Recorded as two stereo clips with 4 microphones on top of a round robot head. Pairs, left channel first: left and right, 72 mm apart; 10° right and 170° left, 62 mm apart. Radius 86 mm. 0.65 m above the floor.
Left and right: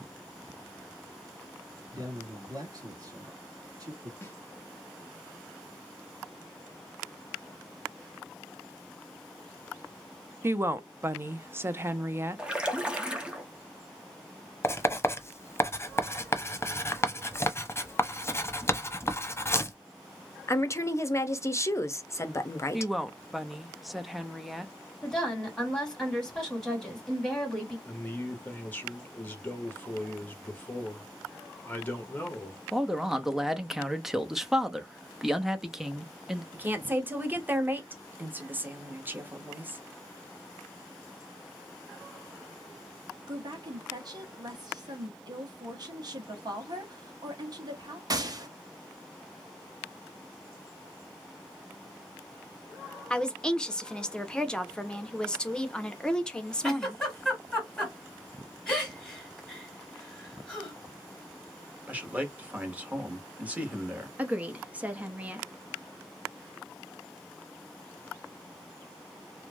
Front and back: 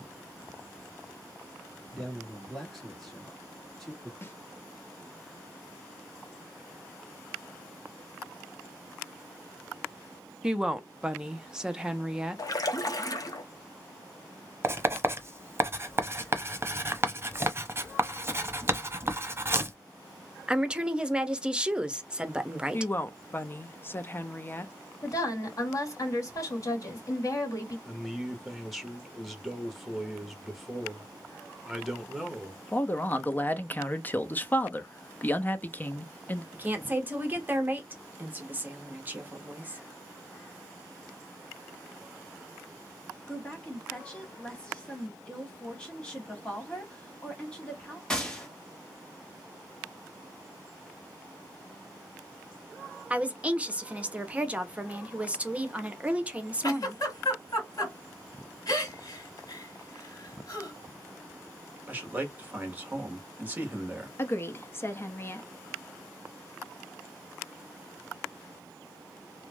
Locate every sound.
1.9 s a man speaking: 95° right, 1.9 m
4.2 s a snare drum: 35° left, 0.8 m
10.4 s a woman speaking: 120° right, 0.6 m
12.4 s a splash: 15° right, 0.8 m
14.6 s writing: 135° left, 0.8 m
20.5 s a woman speaking: 105° left, 0.7 m
22.7 s a woman speaking: 5° right, 0.5 m
25.0 s a woman speaking: 10° left, 1.8 m
27.9 s a man speaking: 80° left, 1.0 m
32.7 s a man speaking: 10° right, 0.6 m
36.5 s a woman speaking: 140° right, 1.0 m
43.3 s a woman speaking: 80° right, 1.4 m
48.1 s a gunshot: 85° right, 1.0 m
53.1 s a woman speaking: 150° left, 0.8 m
56.6 s a giggle: 10° left, 1.9 m
61.9 s a man speaking: 145° right, 1.2 m
64.2 s a woman speaking: 30° right, 0.8 m